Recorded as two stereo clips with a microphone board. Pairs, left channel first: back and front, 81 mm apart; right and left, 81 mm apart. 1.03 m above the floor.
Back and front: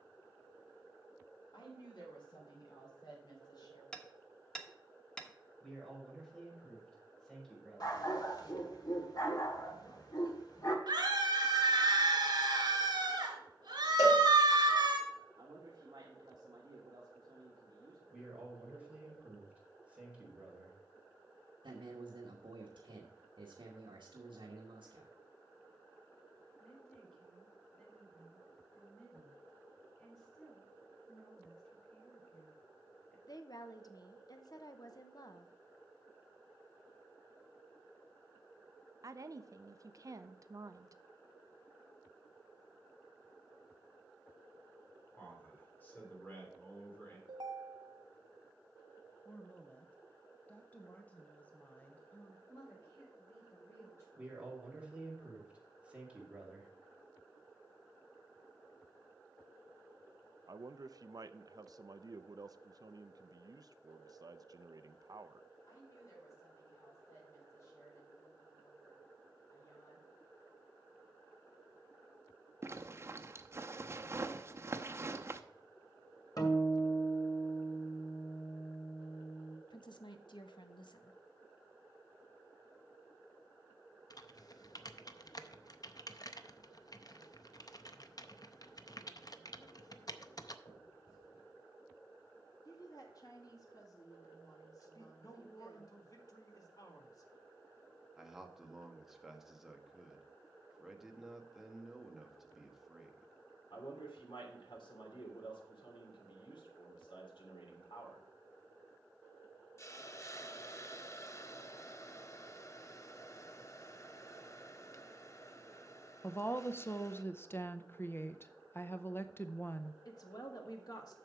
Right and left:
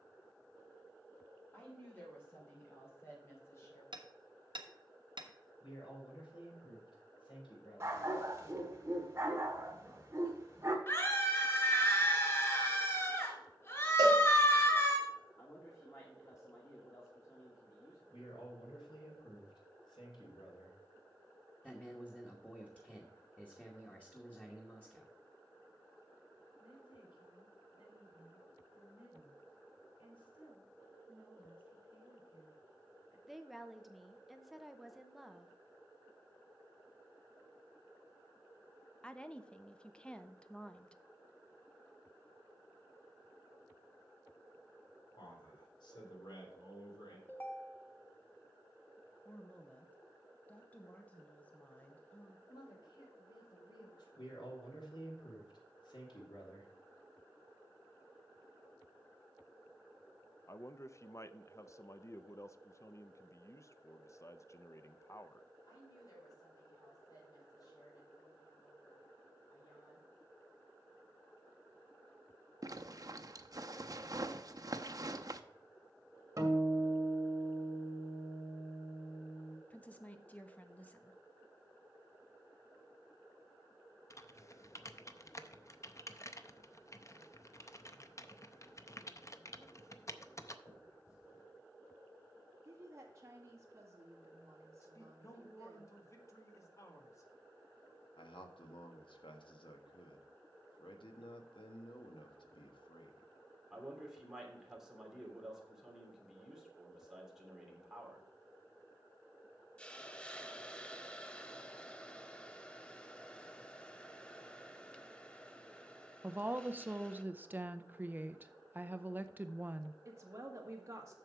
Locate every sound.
1.5 s a woman speaking: 155° right, 6 m; by 3.8 s 145° right, 3.5 m
3.9 s hammering: 100° left, 1.1 m
5.6 s a man speaking: 100° right, 5.5 m
7.8 s a dog barking: 145° left, 1.4 m
10.9 s a scream: 30° right, 3.5 m
14.0 s a cowbell: 135° left, 1.9 m
15.4 s a man speaking: 35° right, 1.8 m
18.1 s a man speaking: 75° right, 4 m
21.6 s a man speaking: 15° right, 1.2 m
26.6 s a woman speaking: 95° right, 6 m
33.3 s a woman speaking: straight behind, 0.8 m
39.0 s a woman speaking: 15° right, 0.6 m
45.2 s a man speaking: 110° right, 3 m
47.3 s a ringtone: 25° right, 1.0 m
49.2 s a woman speaking: 135° right, 0.8 m
52.5 s a woman speaking: 120° right, 4.5 m
54.1 s a man speaking: 75° right, 3 m
60.5 s a man speaking: 40° right, 0.5 m
65.7 s a woman speaking: 130° right, 5 m
72.6 s a zipper: 55° left, 0.6 m
76.4 s a guitar: 140° left, 2 m
79.7 s a woman speaking: 160° right, 0.8 m
84.1 s typing on a keyboard: 140° right, 0.6 m
90.7 s a finger snap: 140° right, 3.5 m
92.7 s a woman speaking: 140° left, 2 m
94.8 s a man speaking: 140° right, 1.7 m
98.2 s a man speaking: 85° right, 1.2 m
103.7 s a man speaking: 175° left, 3 m
109.8 s a hiss: 160° right, 0.7 m
116.2 s a woman speaking: 140° left, 0.5 m
120.0 s a woman speaking: 140° left, 1.7 m